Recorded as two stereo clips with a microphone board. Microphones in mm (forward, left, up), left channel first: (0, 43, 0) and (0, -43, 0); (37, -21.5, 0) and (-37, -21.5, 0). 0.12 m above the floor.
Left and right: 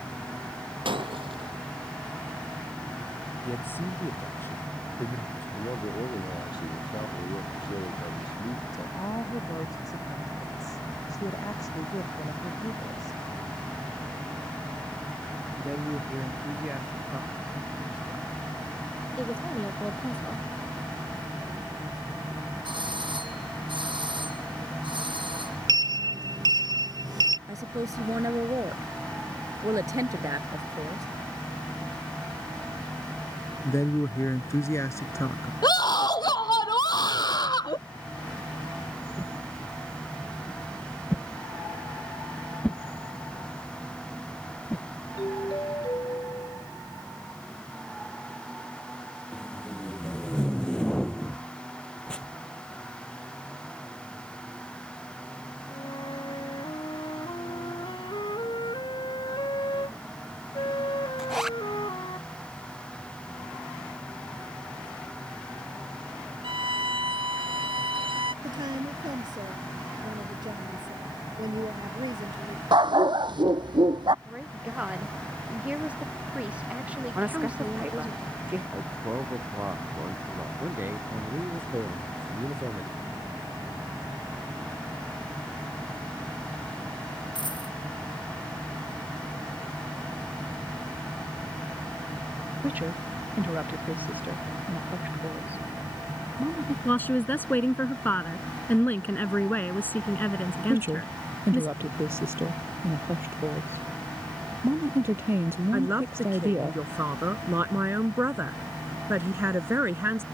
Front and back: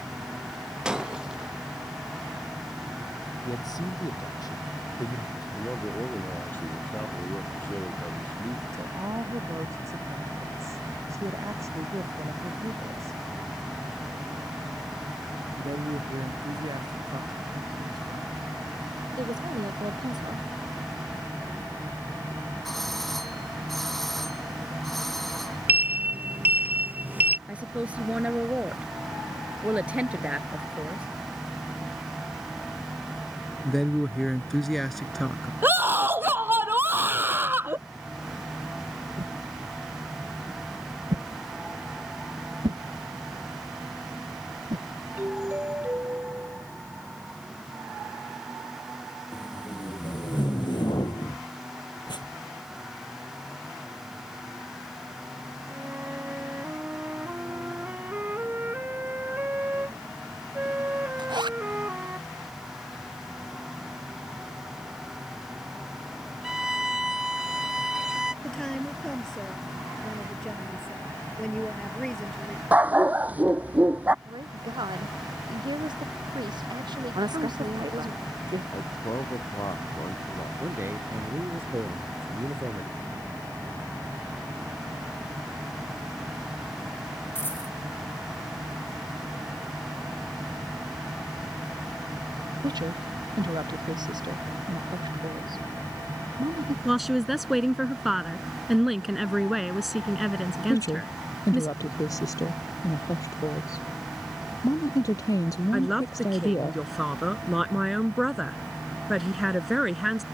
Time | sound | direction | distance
0.8 | breaking glass | 100° right | ?
3.4 | a man speaking | 25° left | ?
5.5 | a man speaking | 65° left | ?
8.7 | a woman speaking | 135° left | ?
15.6 | a man speaking | 165° right | ?
19.2 | a woman speaking | 165° left | ?
22.6 | a doorbell | 85° right | ?
25.7 | a sliding door | 115° right | ?
27.5 | a woman speaking | 115° right | ?
33.6 | a man speaking | 85° left | ?
35.6 | a scream | 120° left | ?
39.2 | a whoosh | 165° left | ?
45.2 | a doorbell | 120° left | ?
49.3 | tape being pulled | 10° left | ?
55.7 | a flute | 115° left | ?
61.2 | a zipper | 175° right | ?
66.4 | a violin | 95° right | ?
68.4 | a woman speaking | 80° right | ?
72.7 | a dog barking | 110° right | ?
74.2 | a woman speaking | 165° right | ?
77.2 | a woman speaking | 160° right | ?
78.7 | a man speaking | 30° right | ?
80.6 | a man speaking | 140° right | ?
87.3 | a dropped coin | 60° left | ?
92.6 | a woman speaking | 160° right | ?
96.8 | a woman speaking | 95° left | ?
100.7 | a woman speaking | 30° right | ?
105.7 | a man speaking | 95° right | ?